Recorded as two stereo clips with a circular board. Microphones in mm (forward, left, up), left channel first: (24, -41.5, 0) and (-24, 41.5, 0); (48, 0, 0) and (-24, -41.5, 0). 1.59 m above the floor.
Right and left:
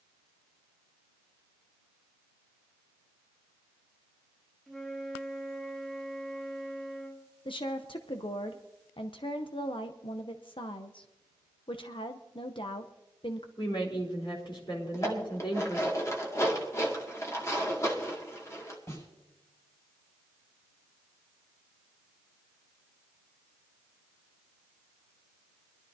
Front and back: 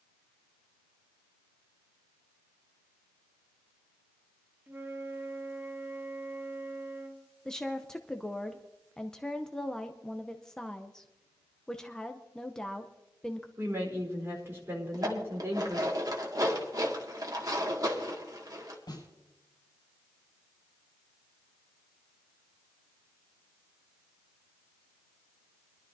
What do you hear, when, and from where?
4.7 s a flute: 145° right, 1.1 m
7.5 s a woman speaking: 50° right, 0.8 m
13.6 s a woman speaking: 90° right, 4.5 m
14.9 s dishes clattering: 115° right, 2 m
18.9 s a snare drum: 5° right, 7.5 m